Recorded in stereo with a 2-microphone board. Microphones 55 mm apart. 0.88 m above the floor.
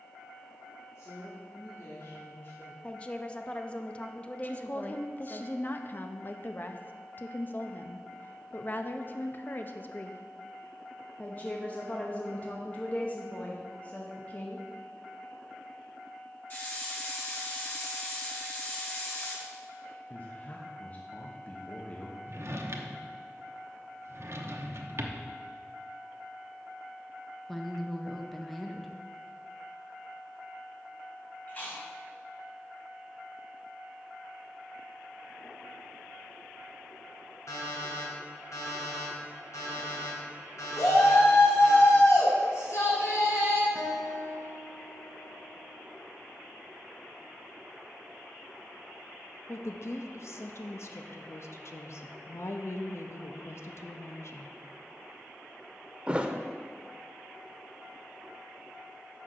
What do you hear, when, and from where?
0.9 s a woman speaking: 75° left (ahead or behind), 2 m; by 2.7 s 40° left (ahead or behind), 1.4 m
2.8 s a woman speaking: 20° left (ahead or behind), 0.7 m
4.4 s a woman speaking: 40° left (ahead or behind), 0.6 m
11.2 s a woman speaking: 30° left (ahead or behind), 0.9 m
16.5 s a hiss: 35° left (ahead or behind), 3.5 m
20.1 s a man speaking: 30° left (ahead or behind), 1.0 m
22.3 s a drawer: 55° right (ahead or behind), 0.8 m
27.5 s a woman speaking: 5° left (ahead or behind), 0.7 m
31.5 s chewing: 35° left (ahead or behind), 3 m
37.5 s an alarm clock: 75° left (ahead or behind), 3 m
40.8 s a shout: 65° left (ahead or behind), 2.5 m
43.8 s a guitar: 15° left (ahead or behind), 1.6 m
49.5 s a woman speaking: 55° left (ahead or behind), 0.7 m
56.1 s a thud: 20° right (ahead or behind), 0.6 m